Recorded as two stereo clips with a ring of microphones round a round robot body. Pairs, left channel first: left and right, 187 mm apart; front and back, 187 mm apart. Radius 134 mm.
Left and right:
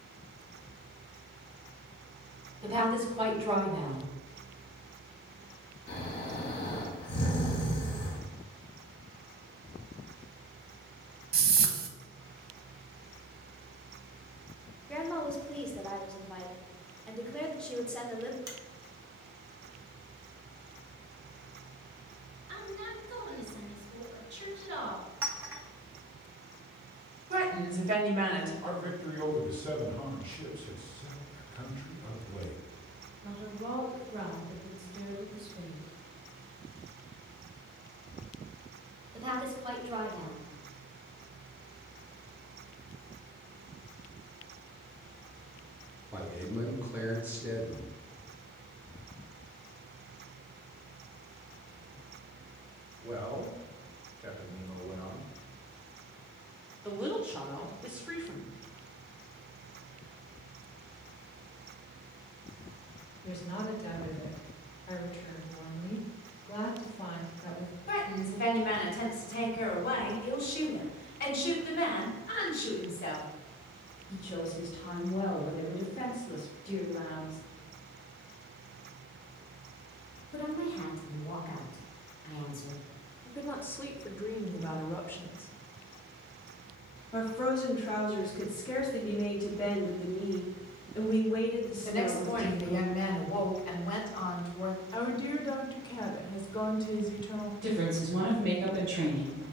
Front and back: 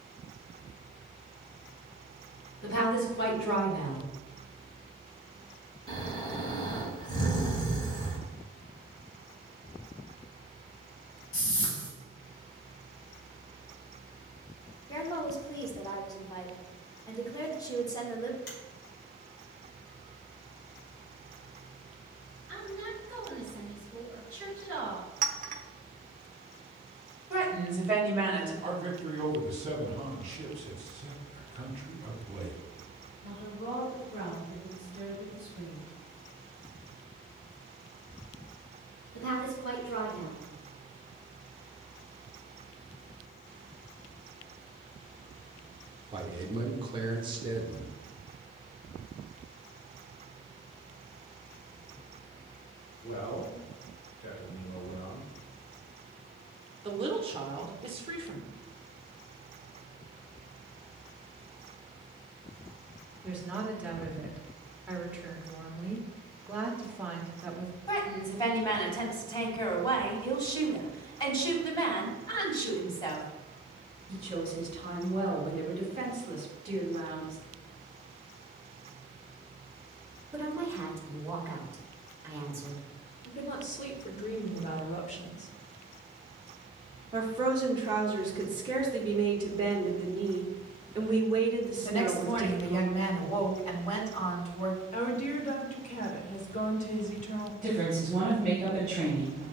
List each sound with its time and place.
2.6 s a woman speaking: 30° right, 2 m
5.9 s snoring: 65° left, 2 m
11.3 s a whoosh: 50° right, 0.6 m
14.9 s a woman speaking: 15° left, 0.9 m
18.5 s a finger snap: 25° right, 1.5 m
22.5 s a woman speaking: 100° right, 2 m
25.2 s a clink: 165° right, 0.5 m
27.3 s a woman speaking: 100° right, 1.5 m
28.6 s a man speaking: 145° right, 1.2 m
33.2 s a woman speaking: 70° right, 1.8 m
39.1 s a woman speaking: 30° right, 1.8 m
46.1 s a man speaking: 160° right, 0.8 m
53.0 s a man speaking: 25° right, 1.9 m
56.8 s a woman speaking: 165° right, 0.8 m
63.2 s a woman speaking: 100° left, 1.2 m
67.9 s a woman speaking: 65° left, 2.5 m
74.1 s a woman speaking: 130° left, 1.8 m
80.3 s a woman speaking: 105° left, 1.5 m
83.2 s a woman speaking: 15° left, 0.9 m
87.1 s a woman speaking: 135° left, 1.0 m
91.8 s a woman speaking: 50° left, 1.9 m
94.9 s a woman speaking: 30° left, 1.1 m
97.6 s a woman speaking: 95° right, 1.7 m